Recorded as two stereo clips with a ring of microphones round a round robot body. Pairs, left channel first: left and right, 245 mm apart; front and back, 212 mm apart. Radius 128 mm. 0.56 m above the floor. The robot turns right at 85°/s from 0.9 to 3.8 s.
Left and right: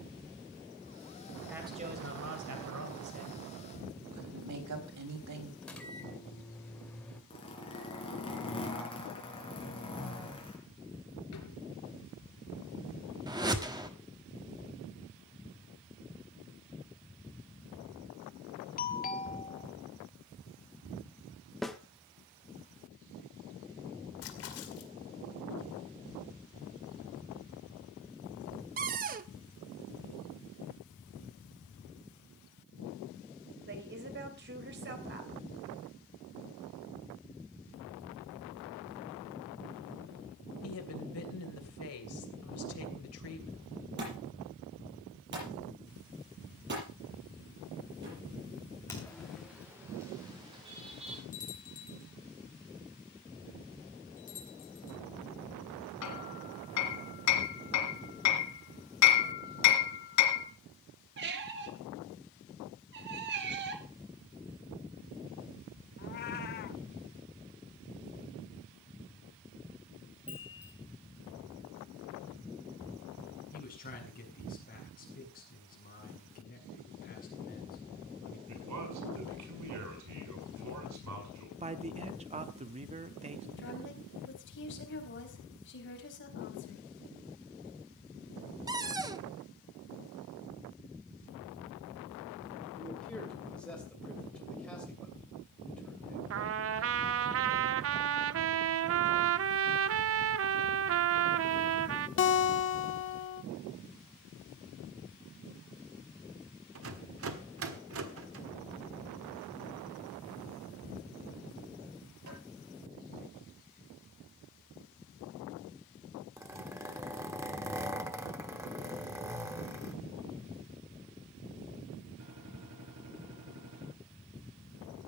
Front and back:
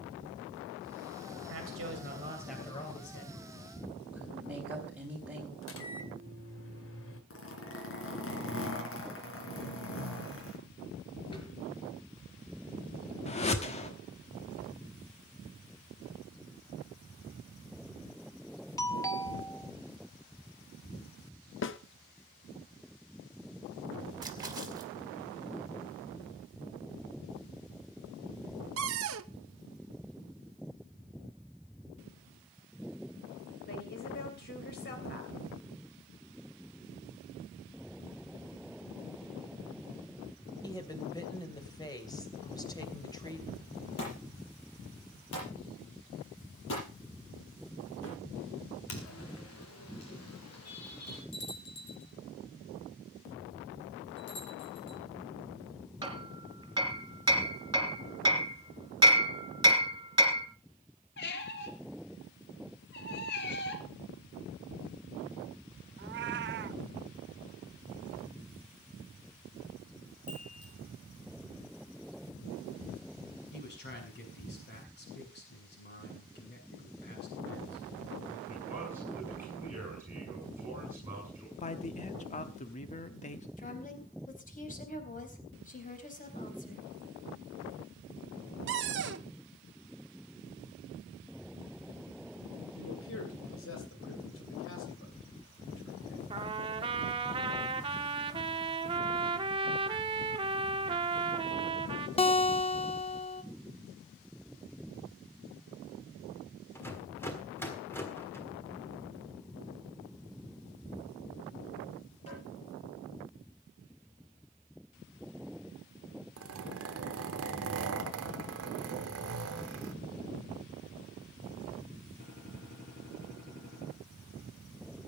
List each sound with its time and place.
1.5 s a man speaking: straight behind, 2.5 m; by 3.4 s 20° right, 2.5 m
4.1 s a woman speaking: 95° right, 4 m
5.6 s a microwave: 5° left, 2.5 m
7.3 s a zipper: 20° left, 4 m
11.3 s a drawer: 65° left, 3 m
13.3 s a whoosh: 30° right, 1.5 m
18.8 s a doorbell: 65° left, 1.5 m
21.6 s a snare drum: straight ahead, 0.9 m
24.2 s a splash: 110° left, 2.5 m
28.8 s a cupboard door: 145° right, 0.6 m
33.7 s a woman speaking: 45° right, 3 m
40.6 s a woman speaking: 70° left, 3 m
44.0 s a thud: 45° right, 6.5 m
48.9 s footsteps: 10° left, 3 m; by 51.2 s 25° right, 5.5 m
51.3 s a bell: 30° left, 3.5 m
56.0 s hammering: 110° left, 3 m
61.2 s a squeak: 45° right, 0.9 m
66.0 s a cat meowing: 140° left, 0.5 m
70.3 s a chime: 5° right, 5.5 m
73.5 s a man speaking: 35° left, 6.5 m
78.5 s a man speaking: 100° right, 6.5 m
81.6 s a man speaking: 40° right, 0.9 m
83.6 s a woman speaking: 50° left, 4 m
88.7 s a cupboard door: 165° right, 0.9 m
92.8 s a man speaking: 5° left, 3 m
96.3 s a trumpet: 115° right, 0.5 m
102.2 s a guitar: 60° left, 1.1 m
106.8 s a rattle: 80° right, 1.6 m
112.3 s tapping: 70° right, 8.5 m
116.4 s a zipper: 170° right, 1.3 m
122.2 s a gunshot: 60° right, 9.5 m